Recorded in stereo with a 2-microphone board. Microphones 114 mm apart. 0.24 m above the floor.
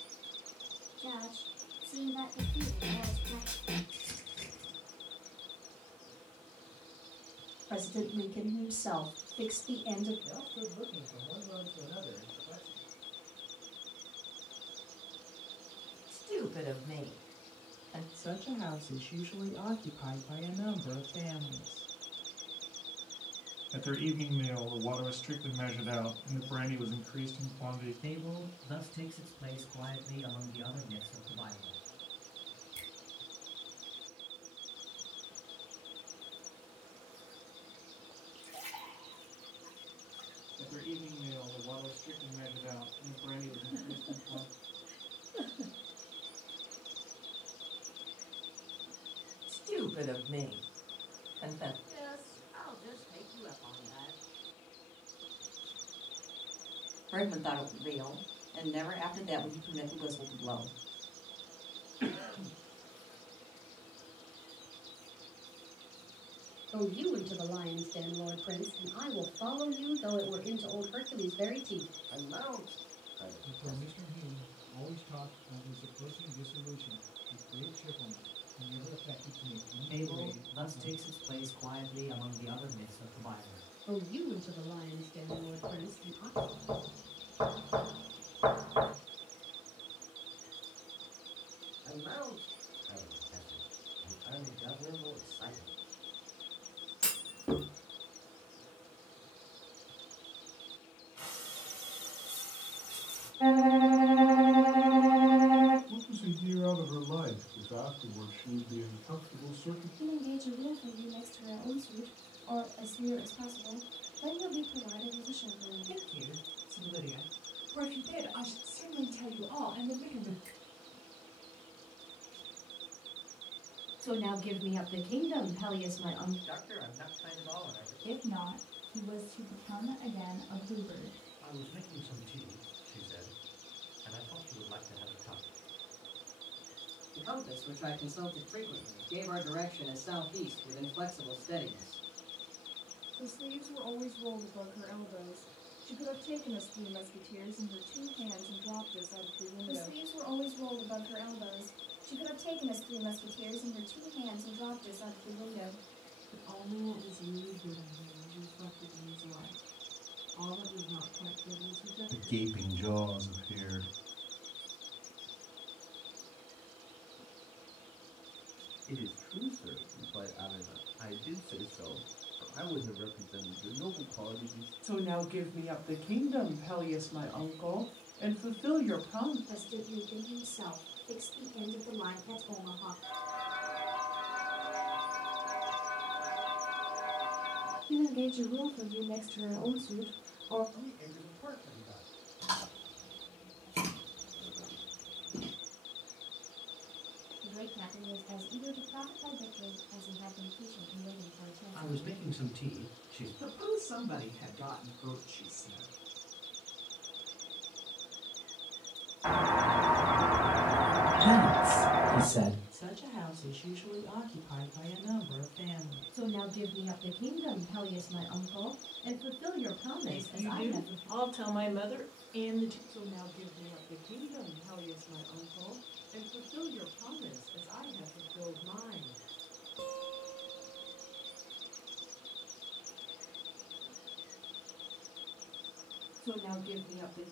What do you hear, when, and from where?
1.0 s a woman speaking: 50° right (ahead or behind), 2.5 m
2.4 s a snare drum: 15° right (ahead or behind), 0.8 m
3.9 s crumpling: 10° left (ahead or behind), 2 m
7.7 s a woman speaking: 15° right (ahead or behind), 1.5 m
10.2 s a man speaking: 50° right (ahead or behind), 2.5 m
16.1 s a woman speaking: 5° right (ahead or behind), 1.3 m
18.1 s a woman speaking: 20° left (ahead or behind), 1.0 m
23.7 s a man speaking: 5° left (ahead or behind), 1.3 m
28.0 s a man speaking: 10° left (ahead or behind), 2.5 m
32.8 s a finger snap: 30° left (ahead or behind), 1.0 m
38.4 s a splash: 75° right (ahead or behind), 1.7 m
40.6 s a man speaking: 20° right (ahead or behind), 3 m
43.5 s a giggle: 30° right (ahead or behind), 2 m
49.5 s a woman speaking: 20° right (ahead or behind), 1.1 m
51.9 s a woman speaking: centre (ahead or behind), 1.8 m
57.1 s a woman speaking: centre (ahead or behind), 1.2 m
62.0 s a cough: 20° right (ahead or behind), 1.1 m
66.7 s a woman speaking: 10° right (ahead or behind), 1.0 m
72.1 s a man speaking: 30° right (ahead or behind), 1.0 m
73.4 s a man speaking: 55° right (ahead or behind), 2 m
79.9 s a man speaking: 35° right (ahead or behind), 1.4 m
83.9 s a woman speaking: 5° left (ahead or behind), 1.1 m
85.3 s knocking: 45° right (ahead or behind), 1.7 m
91.8 s a man speaking: 25° right (ahead or behind), 3 m
97.0 s a clunk: 5° left (ahead or behind), 0.9 m
101.2 s breathing: 20° left (ahead or behind), 1.5 m
103.4 s a violin: 30° right (ahead or behind), 0.8 m
105.9 s a man speaking: 25° right (ahead or behind), 2.0 m
110.0 s a woman speaking: 30° right (ahead or behind), 1.3 m
115.9 s a woman speaking: 65° right (ahead or behind), 2.0 m
120.4 s a finger snap: 5° right (ahead or behind), 1.7 m
124.0 s a woman speaking: 5° left (ahead or behind), 1.5 m
126.5 s a man speaking: 15° left (ahead or behind), 1.5 m
128.0 s a woman speaking: 55° right (ahead or behind), 2 m
131.4 s a man speaking: 10° left (ahead or behind), 1.5 m
137.2 s a man speaking: 35° right (ahead or behind), 3 m
143.2 s a woman speaking: 10° right (ahead or behind), 1.3 m
149.7 s a woman speaking: 30° right (ahead or behind), 1.3 m
156.3 s a woman speaking: 45° right (ahead or behind), 2.5 m
162.1 s a man speaking: 25° right (ahead or behind), 1.1 m
168.9 s a man speaking: 10° right (ahead or behind), 0.9 m
174.8 s a woman speaking: 25° right (ahead or behind), 1.3 m
179.5 s a woman speaking: 55° right (ahead or behind), 1.8 m
183.0 s a bell: 20° right (ahead or behind), 2.5 m
187.9 s a woman speaking: 25° right (ahead or behind), 1.7 m
190.7 s a man speaking: 5° right (ahead or behind), 1.7 m
192.4 s chewing: 70° right (ahead or behind), 1.3 m
197.4 s a woman speaking: 35° right (ahead or behind), 1.9 m
201.7 s a man speaking: 10° left (ahead or behind), 2 m
203.4 s a woman speaking: 45° right (ahead or behind), 2 m
209.2 s a doorbell: 20° right (ahead or behind), 2 m
211.2 s a man speaking: 45° right (ahead or behind), 1.5 m
212.7 s a woman speaking: centre (ahead or behind), 1.2 m
216.1 s a woman speaking: 30° right (ahead or behind), 3 m
220.1 s a woman speaking: 5° right (ahead or behind), 2 m
222.9 s a woman speaking: 15° right (ahead or behind), 1.8 m
229.8 s a guitar: 55° right (ahead or behind), 0.7 m
236.2 s a woman speaking: 30° left (ahead or behind), 1.4 m